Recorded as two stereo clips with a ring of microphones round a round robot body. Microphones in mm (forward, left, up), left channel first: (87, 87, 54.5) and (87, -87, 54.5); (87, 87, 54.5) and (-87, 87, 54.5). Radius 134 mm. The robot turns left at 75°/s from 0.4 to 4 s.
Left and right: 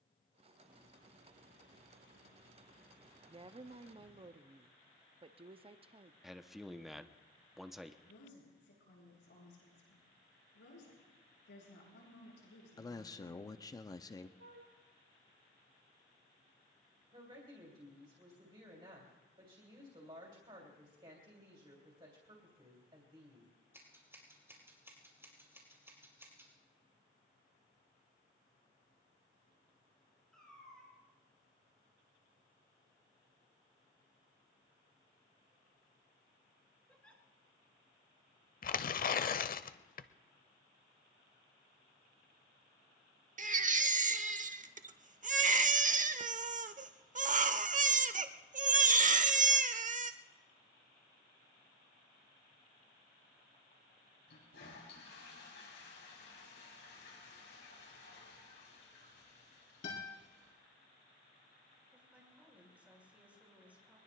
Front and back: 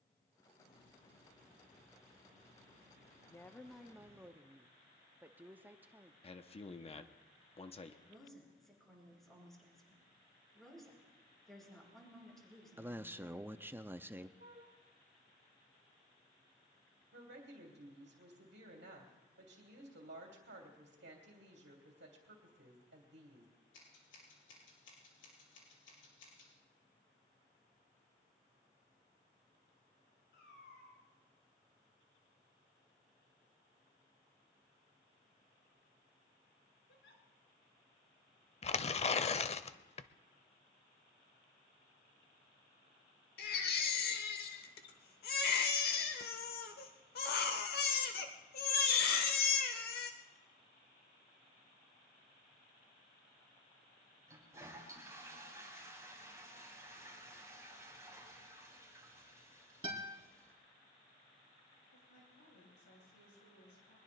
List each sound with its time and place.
0.6 s a hiss: 5° left, 8 m; by 4.3 s 105° left, 8 m
3.3 s a woman speaking: 55° right, 0.7 m; by 6.1 s 110° right, 0.7 m
6.2 s a man speaking: straight ahead, 0.9 m
8.1 s a woman speaking: 90° left, 8.5 m
12.8 s a man speaking: 120° left, 0.6 m
14.4 s a flute: 120° right, 3.5 m
17.1 s a woman speaking: 155° right, 3 m
23.7 s scissors: 15° right, 5.5 m
30.3 s a cat meowing: 5° left, 9 m
36.9 s a giggle: 5° left, 2.5 m
38.6 s tearing paper: 55° left, 0.7 m
43.4 s a baby crying: 45° right, 0.8 m
54.3 s a toilet flushing: 110° left, 5.5 m
59.8 s a guitar: 120° left, 4 m
61.9 s a woman speaking: 10° right, 7 m